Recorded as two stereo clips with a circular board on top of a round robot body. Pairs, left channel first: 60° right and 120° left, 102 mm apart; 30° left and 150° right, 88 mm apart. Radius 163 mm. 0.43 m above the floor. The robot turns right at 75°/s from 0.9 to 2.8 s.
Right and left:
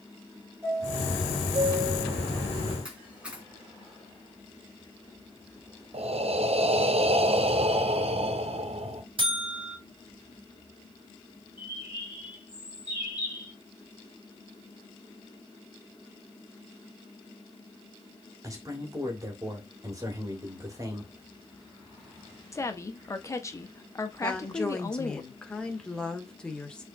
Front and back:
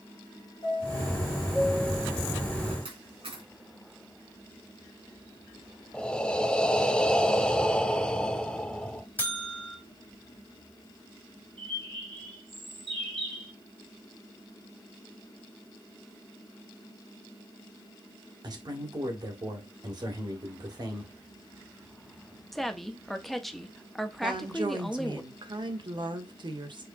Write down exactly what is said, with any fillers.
I sprang forward, therefore, and Sir Henry did the same. Savvy, or catchy, are practically the only... Kind love to your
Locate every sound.
0.6 s a chime: 60° left, 3 m; by 3.4 s 160° right, 3 m
5.9 s breathing: 110° left, 0.9 m
9.2 s a buzzer: 95° left, 3 m
11.6 s a bird: 160° right, 4.5 m
18.4 s a man speaking: 175° left, 3 m
22.5 s a woman speaking: 55° right, 1.5 m
24.2 s a woman speaking: 140° right, 1.9 m